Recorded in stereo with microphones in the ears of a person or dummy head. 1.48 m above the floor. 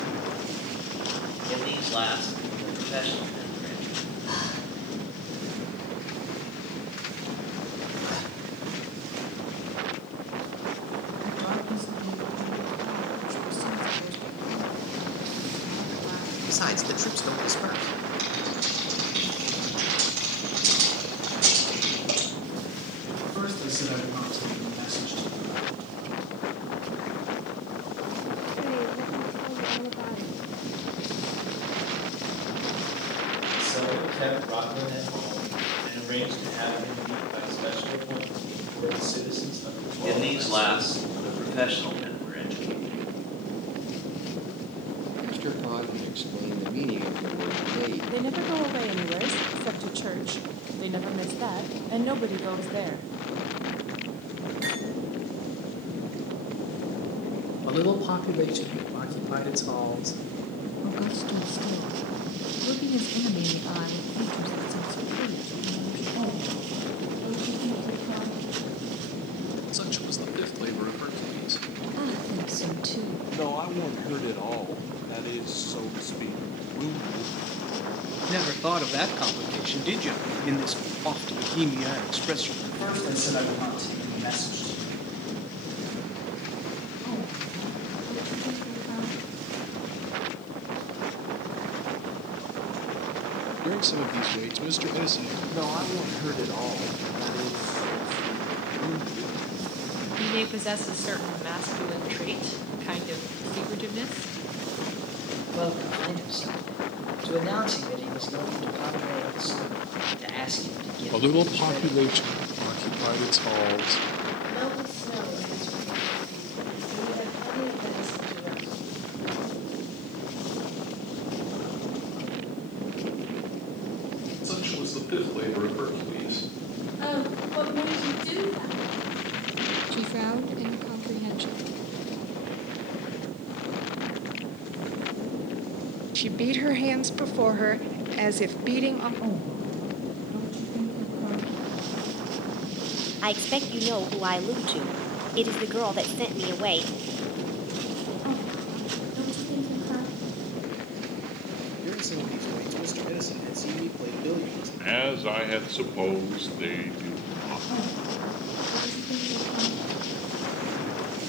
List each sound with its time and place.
1.5 s a man speaking: 10° left (ahead or behind), 6 m
4.3 s breathing: 25° left (ahead or behind), 2.5 m
7.9 s a zipper: 65° left (ahead or behind), 3 m
11.2 s a woman speaking: 80° right, 3 m
16.5 s a man speaking: 75° left (ahead or behind), 1.3 m
18.2 s typing on a keyboard: 60° right (ahead or behind), 6 m
23.1 s a man speaking: 25° right (ahead or behind), 8.5 m
28.6 s a woman speaking: 40° left (ahead or behind), 0.8 m
33.6 s a man speaking: 20° right (ahead or behind), 7.5 m
40.0 s a man speaking: centre (ahead or behind), 4 m
45.2 s a man speaking: 30° right (ahead or behind), 1.7 m
48.1 s a woman speaking: 25° right (ahead or behind), 0.6 m
54.6 s cutlery clinking: 45° right (ahead or behind), 6.5 m
57.6 s a man speaking: 50° left (ahead or behind), 1.4 m
60.8 s a woman speaking: 80° left, 1.0 m
66.2 s a woman speaking: 45° right (ahead or behind), 2.5 m
69.7 s a man speaking: 75° left (ahead or behind), 1.1 m
72.0 s a woman speaking: 45° right (ahead or behind), 0.9 m
73.3 s a man speaking: 20° left (ahead or behind), 0.9 m
78.3 s a man speaking: 5° right (ahead or behind), 1.1 m
82.6 s a man speaking: 25° left (ahead or behind), 6.5 m
87.0 s a woman speaking: 20° left (ahead or behind), 3 m
93.6 s a man speaking: 40° right (ahead or behind), 0.6 m
95.5 s a man speaking: 10° right (ahead or behind), 1.2 m
100.0 s a woman speaking: 5° right (ahead or behind), 1.3 m
105.5 s a man speaking: 5° left (ahead or behind), 3 m
111.1 s a man speaking: 50° left (ahead or behind), 0.6 m
114.5 s a woman speaking: 20° left (ahead or behind), 6 m
124.4 s a man speaking: 15° left (ahead or behind), 3.5 m
127.0 s a woman speaking: 15° left (ahead or behind), 6 m
129.9 s a woman speaking: 60° right (ahead or behind), 0.9 m
136.2 s a woman speaking: 45° right (ahead or behind), 0.6 m
139.2 s a woman speaking: 30° right (ahead or behind), 1.3 m
143.2 s a woman speaking: 10° right (ahead or behind), 0.6 m
148.2 s a woman speaking: 70° right (ahead or behind), 3 m
151.8 s a man speaking: 40° right (ahead or behind), 1.2 m
154.8 s a man speaking: 5° right (ahead or behind), 1.4 m
157.7 s a woman speaking: 50° left (ahead or behind), 3 m